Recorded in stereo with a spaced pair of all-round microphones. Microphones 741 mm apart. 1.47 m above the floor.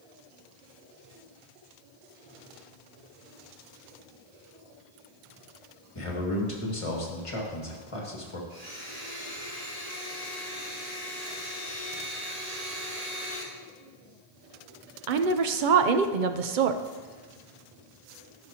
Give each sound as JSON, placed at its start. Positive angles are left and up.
{"t": 6.0, "sound": "a man speaking", "side_deg": 45, "distance_m": 1.7}
{"t": 8.5, "sound": "a blender", "side_deg": -55, "distance_m": 1.7}
{"t": 15.1, "sound": "a woman speaking", "side_deg": -85, "distance_m": 0.7}